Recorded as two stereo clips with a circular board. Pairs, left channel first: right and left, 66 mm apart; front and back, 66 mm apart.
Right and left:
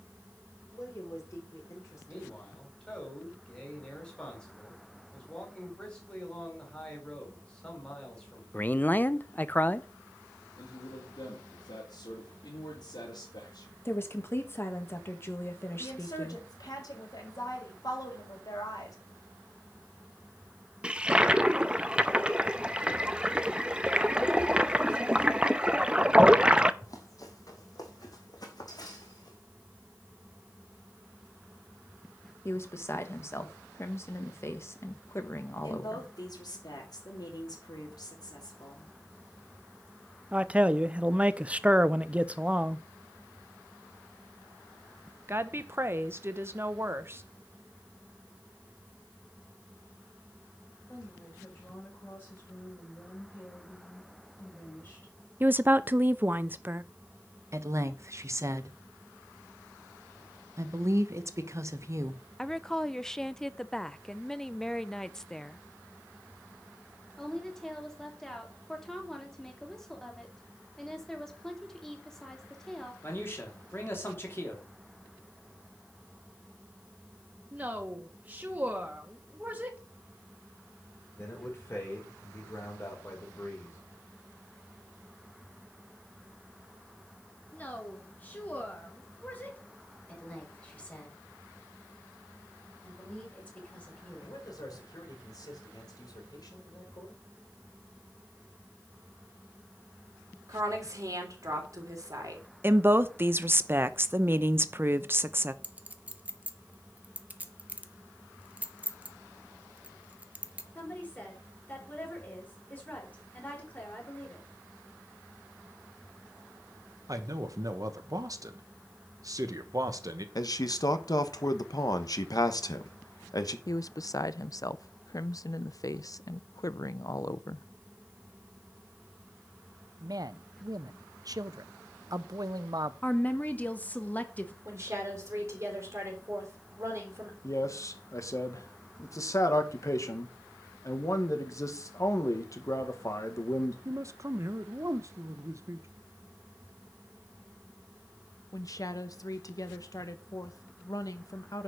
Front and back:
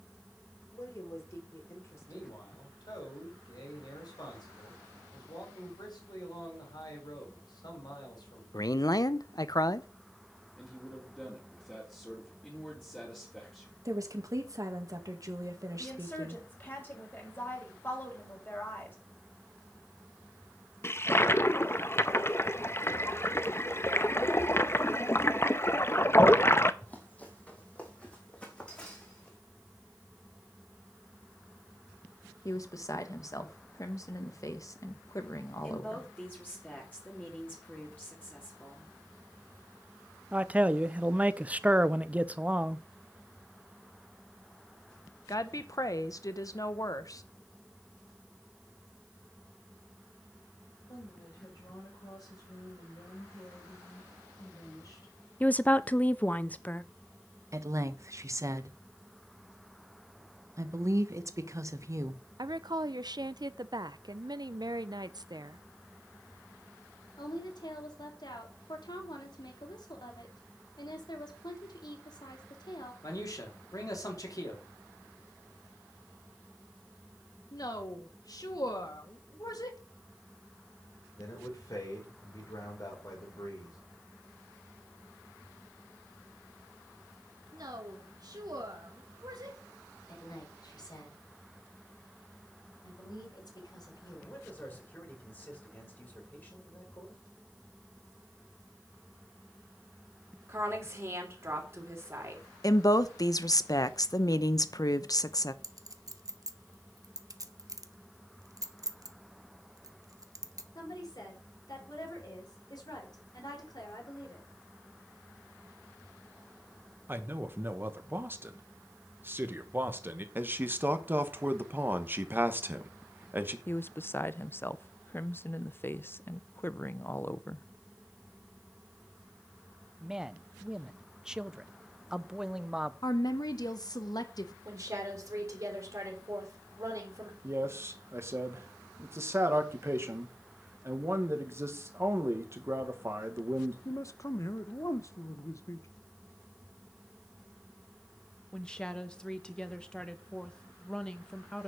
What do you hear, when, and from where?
0.7 s a woman speaking: 50° right, 5 m
2.1 s a man speaking: 15° right, 4 m
8.5 s a man speaking: 25° right, 0.7 m
10.6 s a man speaking: 75° right, 3.5 m
13.8 s a woman speaking: 145° right, 1.8 m
15.8 s a woman speaking: 60° right, 5 m
20.8 s a toilet flushing: 25° left, 0.6 m
26.8 s running footsteps: 65° right, 2.5 m; by 29.4 s 75° right, 4.5 m
32.5 s a woman speaking: 40° right, 1.4 m
35.6 s a woman speaking: 65° right, 3 m
40.3 s a man speaking: 140° left, 0.5 m
45.3 s a woman speaking: 35° left, 0.9 m
50.9 s a woman speaking: 30° right, 4.5 m
55.4 s a woman speaking: 55° left, 0.5 m
57.5 s a woman speaking: 135° left, 1.0 m
62.4 s a woman speaking: 170° right, 0.6 m
67.2 s a woman speaking: 5° right, 2.5 m
73.0 s a man speaking: 35° right, 3 m
77.5 s a woman speaking: 25° left, 1.5 m
81.2 s a man speaking: 35° right, 4.5 m
87.5 s a woman speaking: 155° right, 1.9 m
90.1 s a woman speaking: 20° right, 5 m
94.2 s a man speaking: 60° right, 5 m
100.5 s a woman speaking: 130° left, 3.5 m
102.6 s a woman speaking: 30° left, 0.7 m
105.6 s a clink: 155° left, 1.0 m
110.8 s a woman speaking: 25° right, 4 m
117.1 s a man speaking: 125° left, 1.3 m
120.3 s a man speaking: 120° right, 1.1 m
123.7 s a woman speaking: 55° right, 0.5 m
130.0 s a man speaking: 100° left, 0.6 m
133.0 s a woman speaking: 25° right, 1.0 m
134.7 s a woman speaking: 140° left, 4 m
137.4 s a man speaking: 130° right, 1.6 m
143.8 s a man speaking: 45° left, 0.9 m
148.5 s a woman speaking: 75° right, 0.8 m